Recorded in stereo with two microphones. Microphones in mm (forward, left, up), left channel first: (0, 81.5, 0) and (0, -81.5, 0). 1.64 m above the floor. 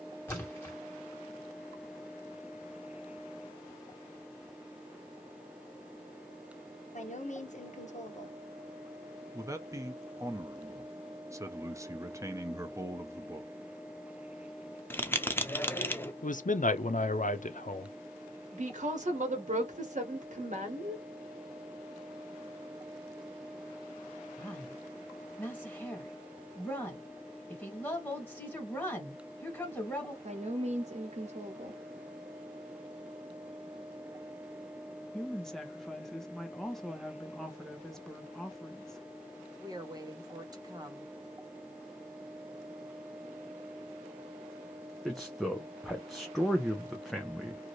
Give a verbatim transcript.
By no means inconsolable. Would that be honorable? Said Lucy, retaining her hold of the book. It was midnight when I arrived at home. Because her mother broke the seventh commandment? Run. Massa Harry, run. If you love old Caesar, run. Here comes a rebel. By no means inconsolable. Human sacrifices might also have been offered up as burnt offerings. We are waiting for it to come. It's the pet story of the family.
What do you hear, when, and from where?
0.3 s a splash: 15° left (ahead or behind), 1.6 m
6.9 s a woman speaking: 55° left (ahead or behind), 0.9 m
9.3 s a man speaking: 20° right (ahead or behind), 0.6 m
14.9 s a bell: 15° left (ahead or behind), 0.5 m
16.2 s a man speaking: 60° left (ahead or behind), 0.5 m
18.5 s a woman speaking: 55° right (ahead or behind), 1.3 m
24.4 s a woman speaking: 15° left (ahead or behind), 1.8 m
30.2 s a woman speaking: 50° right (ahead or behind), 0.6 m
35.1 s a woman speaking: 5° left (ahead or behind), 0.9 m
39.6 s a woman speaking: 25° right (ahead or behind), 1.1 m
45.0 s a man speaking: centre (ahead or behind), 0.6 m